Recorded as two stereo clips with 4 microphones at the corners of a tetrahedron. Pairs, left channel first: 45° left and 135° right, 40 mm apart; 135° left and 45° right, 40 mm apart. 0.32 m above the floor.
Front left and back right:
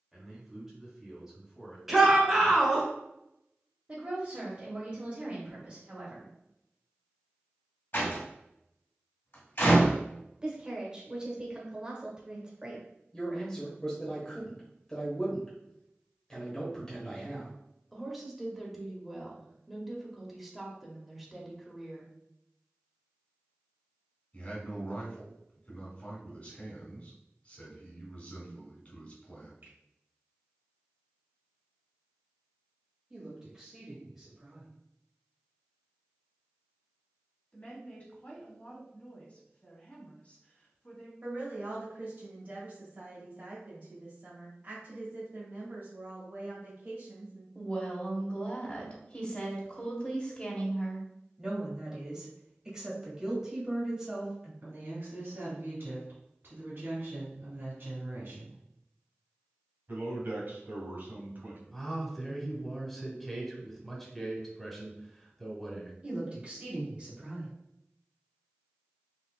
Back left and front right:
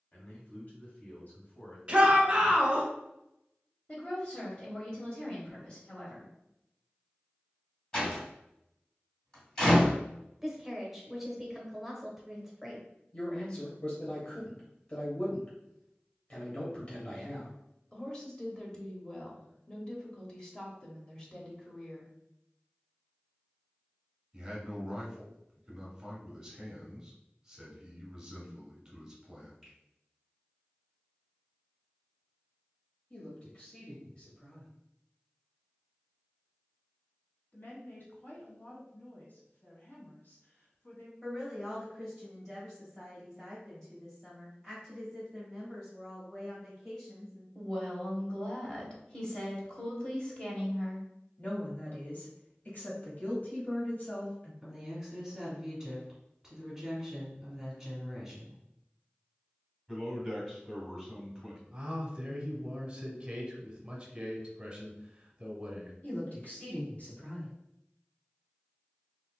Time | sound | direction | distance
0.1 | a man speaking | 155° left | 1.8 m
1.9 | a shout | 65° right | 1.4 m
3.9 | a woman speaking | 175° right | 1.1 m
7.9 | a door slam | 65° left | 1.9 m
10.4 | a woman speaking | 115° right | 0.8 m
13.1 | a man speaking | 105° left | 1.0 m
17.9 | a woman speaking | 140° left | 0.9 m
24.3 | a man speaking | 25° left | 1.8 m
29.6 | a finger snap | 140° right | 1.7 m
33.1 | a woman speaking | 160° left | 1.0 m
37.5 | a woman speaking | 100° left | 1.9 m
41.2 | a woman speaking | 145° right | 1.8 m
47.5 | a woman speaking | 80° left | 1.1 m
51.4 | a woman speaking | 155° left | 1.5 m
54.6 | a woman speaking | 125° right | 1.9 m
59.9 | a man speaking | 135° right | 1.9 m
61.7 | a man speaking | 30° right | 0.9 m
66.0 | a woman speaking | 170° left | 1.9 m